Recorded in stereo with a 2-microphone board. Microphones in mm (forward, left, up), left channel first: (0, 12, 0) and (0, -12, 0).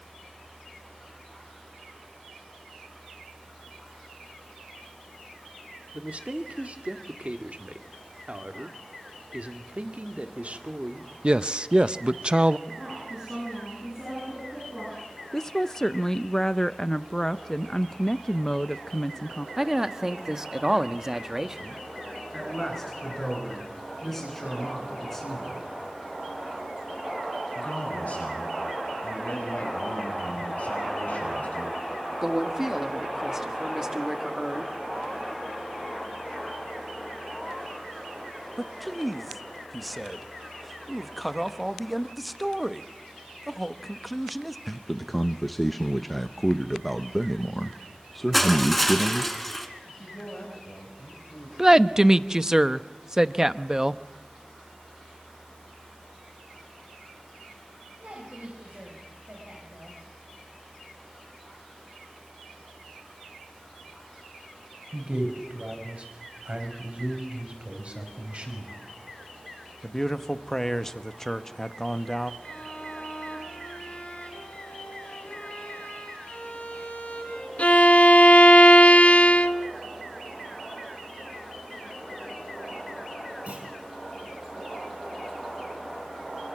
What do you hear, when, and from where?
5.9 s a man speaking: 60° right (ahead or behind), 1.8 m
11.2 s a man speaking: 40° right (ahead or behind), 0.7 m
12.7 s a woman speaking: 25° right (ahead or behind), 9.5 m
15.3 s a woman speaking: 25° left (ahead or behind), 0.6 m
19.6 s a man speaking: 20° right (ahead or behind), 1.2 m
22.3 s a man speaking: 15° left (ahead or behind), 9.5 m
27.6 s a man speaking: 65° left (ahead or behind), 8 m
32.2 s a woman speaking: 20° right (ahead or behind), 2.0 m
38.6 s a man speaking: centre (ahead or behind), 1.1 m
44.7 s a man speaking: 5° left (ahead or behind), 0.9 m
48.3 s crushing: 5° left (ahead or behind), 2 m
49.9 s a man speaking: 80° left, 5.5 m
51.6 s a woman speaking: 25° right (ahead or behind), 0.7 m
58.0 s a woman speaking: 85° right, 5.5 m
64.9 s a man speaking: 55° right (ahead or behind), 5.5 m
69.8 s a man speaking: 20° left (ahead or behind), 1.2 m
72.4 s a violin: 65° left (ahead or behind), 5.5 m
77.6 s a violin: 70° left (ahead or behind), 1.0 m
83.5 s a clunk: 70° right (ahead or behind), 5.5 m